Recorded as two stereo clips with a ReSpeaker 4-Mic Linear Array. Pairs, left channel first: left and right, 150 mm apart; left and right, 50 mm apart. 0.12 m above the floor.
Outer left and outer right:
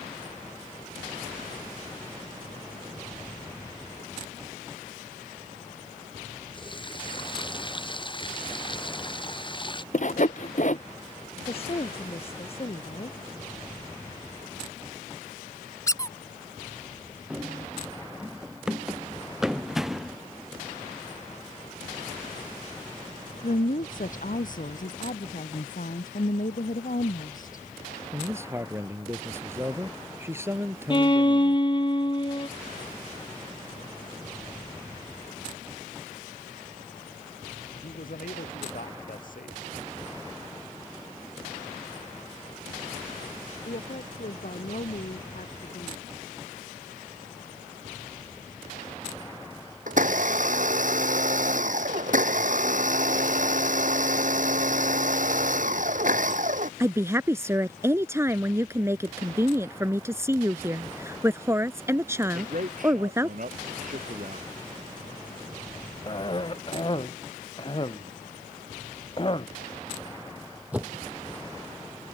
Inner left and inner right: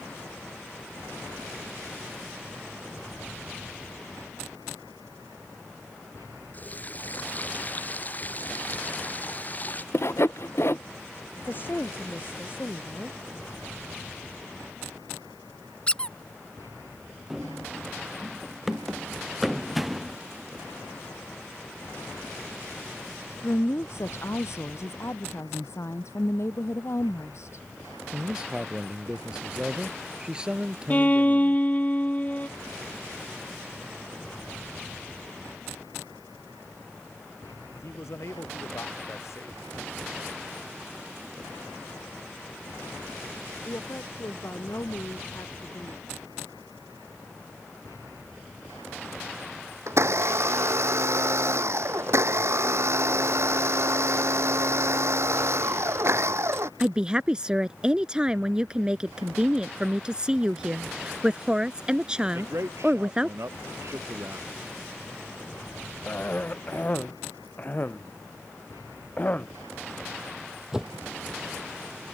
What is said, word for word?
쏘는 들렸어, 쏘는 거. Remove such eyesores as advertising signs from the neighborhood of Elmhurst. When this heartrending business was over, she summoned Tony. He was unable to evacuate that city. The effect was by no means accidental. I'd be happy, sir, at any time when you can make it convenient for me to see you here, with Horace and the child, or without.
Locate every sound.
6.5 s a running tap: 35° left (ahead or behind)
9.9 s sawing: 55° left (ahead or behind)
11.4 s a woman speaking: 40° left (ahead or behind)
15.9 s a squeak: 20° left (ahead or behind)
17.3 s running footsteps: 5° right (ahead or behind); by 20.2 s centre (ahead or behind)
23.4 s a woman speaking: 65° left (ahead or behind)
28.1 s a man speaking: 15° right (ahead or behind)
30.9 s a violin: 35° left (ahead or behind)
37.7 s a man speaking: 65° left (ahead or behind)
43.6 s a woman speaking: 65° left (ahead or behind)
49.9 s a blender: 60° right (ahead or behind)
56.8 s a woman speaking: 20° right (ahead or behind)
62.3 s a man speaking: 65° right (ahead or behind)
66.1 s a cough: 35° left (ahead or behind)
70.7 s a whoosh: 10° right (ahead or behind)